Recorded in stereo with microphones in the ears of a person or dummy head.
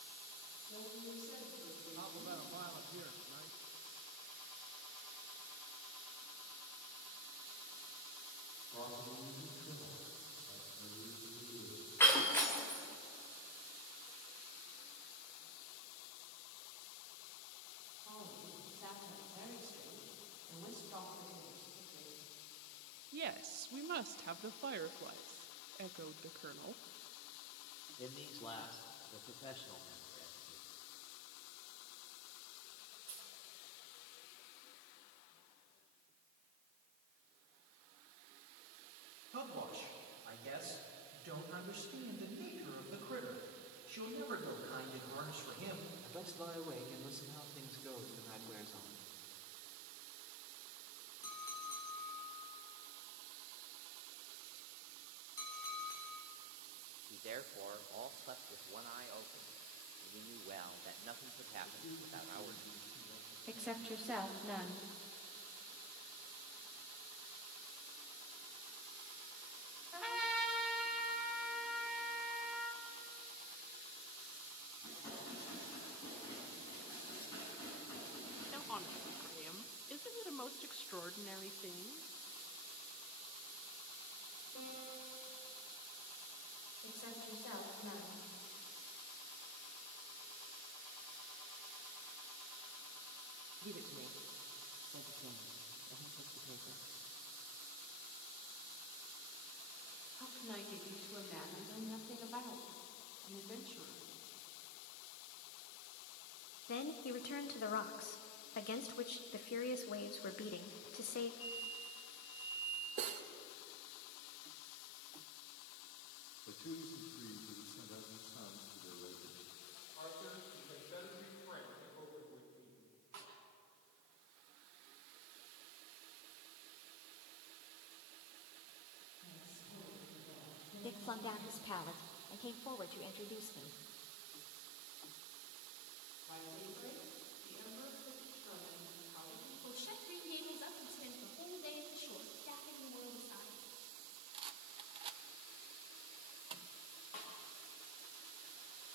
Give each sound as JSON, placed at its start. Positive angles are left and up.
{"t": 0.6, "sound": "a woman speaking", "side_deg": 45, "distance_m": 10.0}
{"t": 1.9, "sound": "a man speaking", "side_deg": -50, "distance_m": 0.9}
{"t": 8.7, "sound": "a man speaking", "side_deg": 20, "distance_m": 4.5}
{"t": 12.0, "sound": "breaking glass", "side_deg": 15, "distance_m": 2.0}
{"t": 18.1, "sound": "a woman speaking", "side_deg": -15, "distance_m": 6.0}
{"t": 23.1, "sound": "a woman speaking", "side_deg": -55, "distance_m": 0.7}
{"t": 28.0, "sound": "a man speaking", "side_deg": 30, "distance_m": 1.7}
{"t": 33.1, "sound": "a dropped coin", "side_deg": -25, "distance_m": 1.5}
{"t": 39.3, "sound": "a man speaking", "side_deg": -60, "distance_m": 4.0}
{"t": 46.0, "sound": "a man speaking", "side_deg": -5, "distance_m": 2.5}
{"t": 51.2, "sound": "a clink", "side_deg": 25, "distance_m": 3.0}
{"t": 57.1, "sound": "a man speaking", "side_deg": -40, "distance_m": 0.6}
{"t": 61.6, "sound": "a man speaking", "side_deg": 45, "distance_m": 2.0}
{"t": 63.5, "sound": "a woman speaking", "side_deg": 0, "distance_m": 1.3}
{"t": 69.9, "sound": "a trumpet", "side_deg": 0, "distance_m": 3.0}
{"t": 74.8, "sound": "dishes clattering", "side_deg": 25, "distance_m": 9.0}
{"t": 78.5, "sound": "a woman speaking", "side_deg": 5, "distance_m": 0.7}
{"t": 84.5, "sound": "a piano", "side_deg": 40, "distance_m": 8.5}
{"t": 86.8, "sound": "a woman speaking", "side_deg": 80, "distance_m": 4.0}
{"t": 93.6, "sound": "a woman speaking", "side_deg": -55, "distance_m": 1.3}
{"t": 100.2, "sound": "a woman speaking", "side_deg": 0, "distance_m": 3.0}
{"t": 106.7, "sound": "a woman speaking", "side_deg": 60, "distance_m": 1.3}
{"t": 111.4, "sound": "an explosion", "side_deg": 35, "distance_m": 7.0}
{"t": 113.0, "sound": "cutlery clinking", "side_deg": -45, "distance_m": 1.3}
{"t": 116.5, "sound": "a man speaking", "side_deg": 80, "distance_m": 2.5}
{"t": 120.0, "sound": "a woman speaking", "side_deg": 30, "distance_m": 6.0}
{"t": 123.1, "sound": "a snare drum", "side_deg": -65, "distance_m": 4.5}
{"t": 129.2, "sound": "a woman speaking", "side_deg": 45, "distance_m": 9.5}
{"t": 130.8, "sound": "a woman speaking", "side_deg": 30, "distance_m": 0.8}
{"t": 136.3, "sound": "a woman speaking", "side_deg": 45, "distance_m": 8.0}
{"t": 139.6, "sound": "a woman speaking", "side_deg": 65, "distance_m": 3.0}
{"t": 144.3, "sound": "a rattle", "side_deg": -30, "distance_m": 0.7}
{"t": 147.1, "sound": "a snare drum", "side_deg": 45, "distance_m": 3.5}